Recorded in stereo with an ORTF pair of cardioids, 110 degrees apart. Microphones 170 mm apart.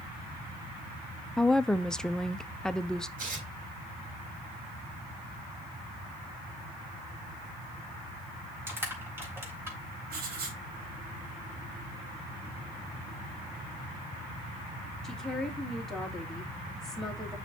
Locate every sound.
1.4 s a woman speaking: 5° left, 0.5 m
3.2 s tearing paper: 50° right, 5 m
8.7 s crushing: 15° right, 4 m
10.1 s writing: 60° right, 4 m
15.0 s a woman speaking: 5° left, 3.5 m